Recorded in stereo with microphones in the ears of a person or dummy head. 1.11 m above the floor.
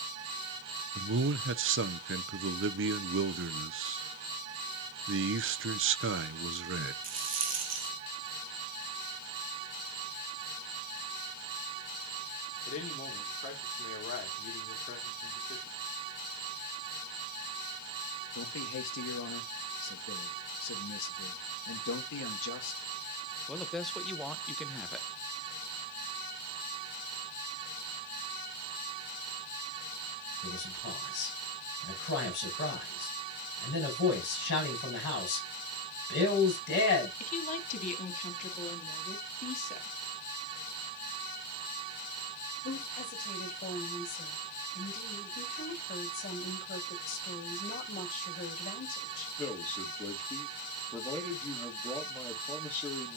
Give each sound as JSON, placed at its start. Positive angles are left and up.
{"t": 0.9, "sound": "a man speaking", "side_deg": -55, "distance_m": 0.6}
{"t": 7.0, "sound": "a rattle", "side_deg": -35, "distance_m": 1.1}
{"t": 12.7, "sound": "a man speaking", "side_deg": 40, "distance_m": 2.5}
{"t": 18.4, "sound": "a man speaking", "side_deg": 70, "distance_m": 1.8}
{"t": 23.5, "sound": "a woman speaking", "side_deg": 0, "distance_m": 0.9}
{"t": 30.4, "sound": "a man speaking", "side_deg": 55, "distance_m": 6.5}
{"t": 37.2, "sound": "a woman speaking", "side_deg": 35, "distance_m": 2.5}
{"t": 42.6, "sound": "a woman speaking", "side_deg": 45, "distance_m": 6.5}
{"t": 49.4, "sound": "a man speaking", "side_deg": 10, "distance_m": 2.5}